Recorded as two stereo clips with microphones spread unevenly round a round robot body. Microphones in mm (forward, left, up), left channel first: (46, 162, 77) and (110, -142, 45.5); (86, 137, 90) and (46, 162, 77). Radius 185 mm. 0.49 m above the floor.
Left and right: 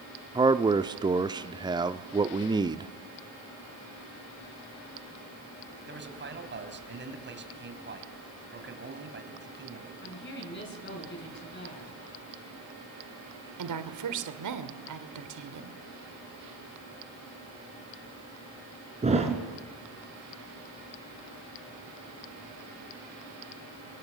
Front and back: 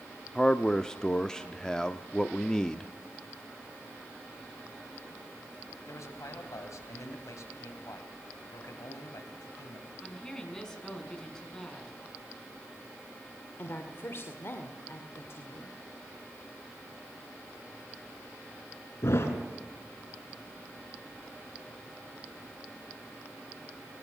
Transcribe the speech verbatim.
hardware store should have what we need. There was a final buzz, and then the place became quiet. There could only wait to continue. I'm hearing this fella getting too loud. And are the first of men, I'm pretending.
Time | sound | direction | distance
0.3 | a man speaking | 130° right | 0.7 m
5.9 | a man speaking | 20° right | 4 m
10.0 | a woman speaking | 45° left | 7 m
13.6 | a woman speaking | 90° right | 1.8 m
19.0 | a thud | 5° right | 4 m